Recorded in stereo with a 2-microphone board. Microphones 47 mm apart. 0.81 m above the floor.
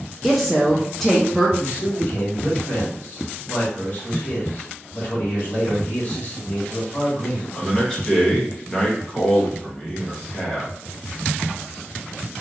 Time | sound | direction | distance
0.2 | a woman speaking | 5° left (ahead or behind) | 0.5 m
1.6 | a man speaking | 40° left (ahead or behind) | 1.8 m
7.5 | a man speaking | 15° left (ahead or behind) | 0.8 m